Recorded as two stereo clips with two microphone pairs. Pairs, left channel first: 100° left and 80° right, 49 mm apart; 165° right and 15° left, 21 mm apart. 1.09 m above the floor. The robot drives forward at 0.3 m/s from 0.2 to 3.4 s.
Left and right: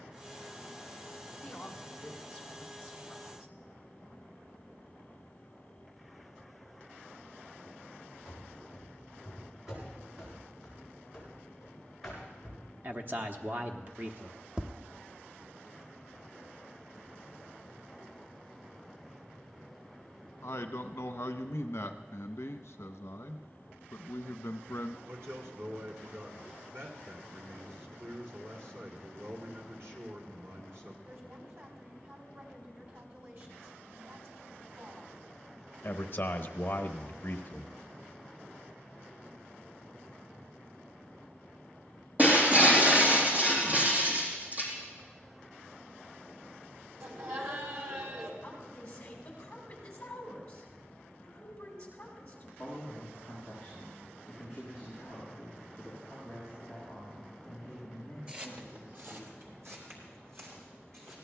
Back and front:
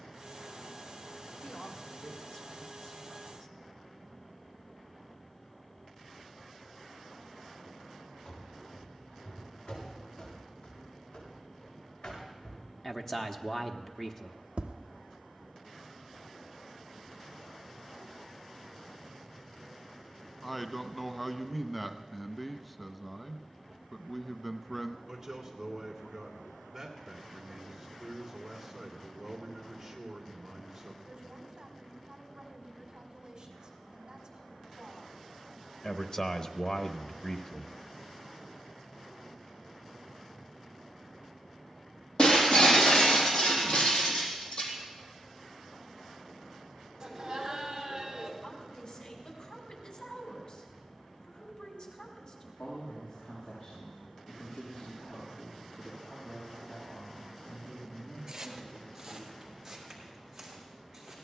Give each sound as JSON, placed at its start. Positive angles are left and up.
{"t": 1.4, "sound": "a woman speaking", "azimuth_deg": 170, "distance_m": 2.5}
{"t": 8.2, "sound": "running footsteps", "azimuth_deg": -160, "distance_m": 6.5}
{"t": 12.8, "sound": "a man speaking", "azimuth_deg": -100, "distance_m": 0.9}
{"t": 14.6, "sound": "tapping", "azimuth_deg": -5, "distance_m": 0.5}
{"t": 20.4, "sound": "a man speaking", "azimuth_deg": 105, "distance_m": 0.7}
{"t": 25.1, "sound": "a man speaking", "azimuth_deg": -75, "distance_m": 2.5}
{"t": 31.1, "sound": "a woman speaking", "azimuth_deg": -45, "distance_m": 4.0}
{"t": 35.8, "sound": "a man speaking", "azimuth_deg": 140, "distance_m": 1.0}
{"t": 42.2, "sound": "breaking glass", "azimuth_deg": -130, "distance_m": 3.5}
{"t": 47.0, "sound": "laughter", "azimuth_deg": -60, "distance_m": 4.0}
{"t": 48.4, "sound": "a woman speaking", "azimuth_deg": 165, "distance_m": 4.5}
{"t": 52.6, "sound": "a man speaking", "azimuth_deg": -150, "distance_m": 6.0}
{"t": 58.3, "sound": "footsteps", "azimuth_deg": -40, "distance_m": 1.1}